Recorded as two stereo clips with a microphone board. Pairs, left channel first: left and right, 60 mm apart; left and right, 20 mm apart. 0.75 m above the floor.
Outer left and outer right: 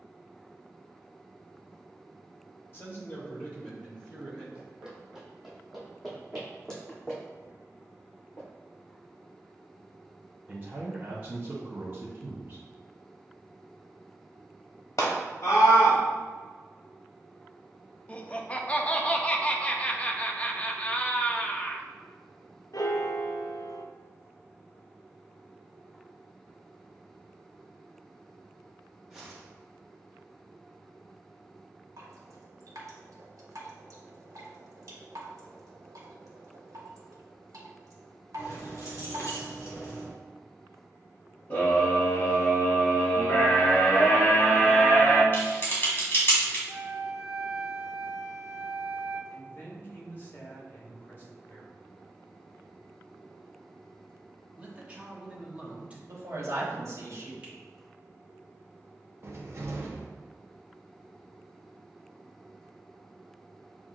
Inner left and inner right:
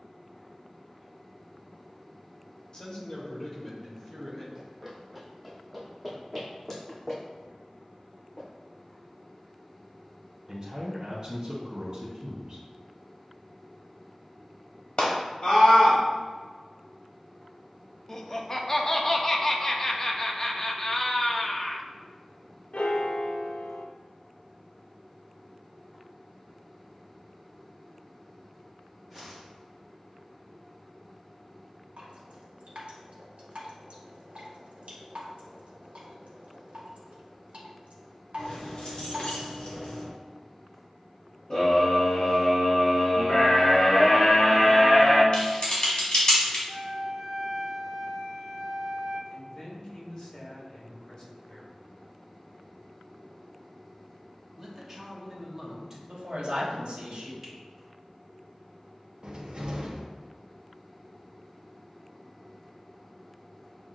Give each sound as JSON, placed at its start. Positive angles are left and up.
{"t": 2.7, "sound": "a man speaking", "side_deg": 35, "distance_m": 1.4}
{"t": 4.5, "sound": "running footsteps", "side_deg": -20, "distance_m": 1.4}
{"t": 10.5, "sound": "a man speaking", "side_deg": -35, "distance_m": 0.9}
{"t": 15.0, "sound": "a scream", "side_deg": 55, "distance_m": 1.0}
{"t": 18.1, "sound": "laughter", "side_deg": 20, "distance_m": 0.5}
{"t": 22.7, "sound": "a piano", "side_deg": 85, "distance_m": 0.5}
{"t": 29.1, "sound": "a whoosh", "side_deg": -5, "distance_m": 1.3}
{"t": 32.0, "sound": "dripping", "side_deg": -80, "distance_m": 1.1}
{"t": 38.4, "sound": "keys jangling", "side_deg": 55, "distance_m": 1.3}
{"t": 41.5, "sound": "a scream", "side_deg": 25, "distance_m": 2.0}
{"t": 45.3, "sound": "typing on a keyboard", "side_deg": 35, "distance_m": 1.6}
{"t": 46.7, "sound": "a flute", "side_deg": -10, "distance_m": 0.7}
{"t": 49.3, "sound": "a man speaking", "side_deg": 35, "distance_m": 1.4}
{"t": 54.6, "sound": "a man speaking", "side_deg": -20, "distance_m": 1.0}
{"t": 56.1, "sound": "a woman speaking", "side_deg": -60, "distance_m": 1.6}
{"t": 57.4, "sound": "a finger snap", "side_deg": -20, "distance_m": 1.8}
{"t": 59.2, "sound": "a cupboard door", "side_deg": -50, "distance_m": 0.8}